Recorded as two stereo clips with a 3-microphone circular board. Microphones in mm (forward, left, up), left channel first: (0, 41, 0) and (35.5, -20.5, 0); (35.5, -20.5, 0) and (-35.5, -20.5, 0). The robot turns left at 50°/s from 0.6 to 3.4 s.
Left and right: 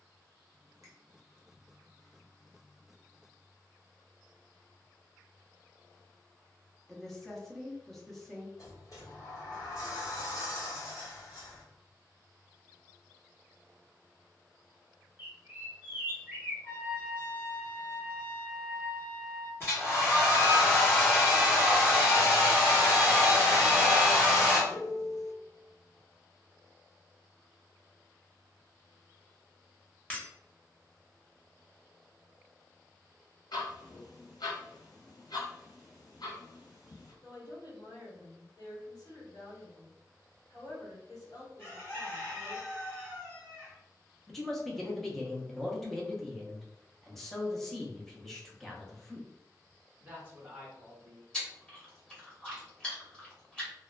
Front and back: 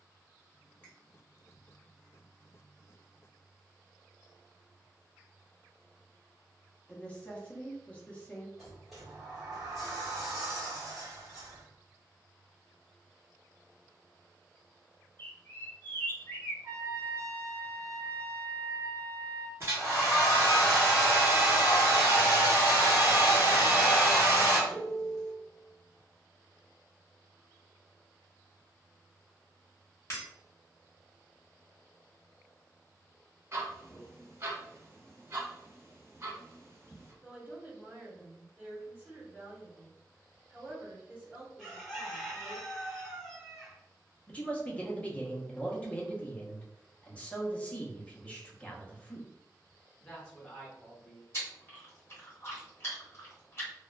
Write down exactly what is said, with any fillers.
The necessity was the same. Though I don't admire them, they are considered valuable. However, this elk was a king who lived. But you must begin in the beginning in order to end at the end, and sow the seed if you wish to gather the fruit. That's what I call being.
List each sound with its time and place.
0.8 s a finger snap: 70° right, 1.0 m; by 0.9 s 75° right, 1.0 m
6.9 s a woman speaking: 40° left, 0.7 m
8.6 s a sliding door: 90° left, 1.3 m
15.2 s a bird: 20° right, 0.6 m
16.6 s a trumpet: 165° left, 1.1 m
19.6 s a hair dryer: 155° left, 1.4 m
24.7 s a piano: 80° left, 0.5 m
30.1 s breaking glass: 45° left, 1.3 m
33.5 s ticking: 125° left, 1.1 m
37.2 s a woman speaking: 110° left, 1.6 m
41.6 s a bird: 90° left, 1.6 m
44.3 s a man speaking: 40° left, 0.7 m
50.0 s a man speaking: 40° right, 1.0 m
51.3 s chewing: 40° left, 1.3 m